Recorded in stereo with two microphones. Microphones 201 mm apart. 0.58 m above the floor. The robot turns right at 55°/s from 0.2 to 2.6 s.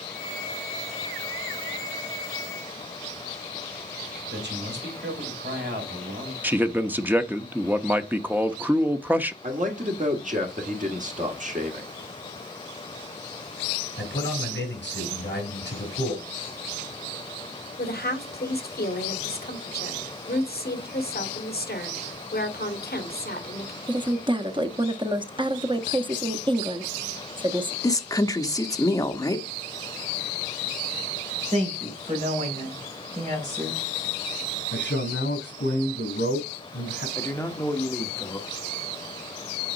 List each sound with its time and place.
4.3 s a man speaking: 70° right (ahead or behind), 2.5 m
6.4 s a man speaking: 10° right (ahead or behind), 0.6 m
9.4 s a man speaking: 45° right (ahead or behind), 1.6 m
14.0 s a man speaking: 70° left (ahead or behind), 5 m
17.8 s a woman speaking: 55° left (ahead or behind), 1.6 m
23.9 s a woman speaking: 25° right (ahead or behind), 0.7 m
27.8 s a woman speaking: 20° left (ahead or behind), 0.7 m
31.5 s a woman speaking: 40° right (ahead or behind), 2.5 m
34.7 s a man speaking: 70° left (ahead or behind), 4 m
37.2 s a man speaking: 15° left (ahead or behind), 1.1 m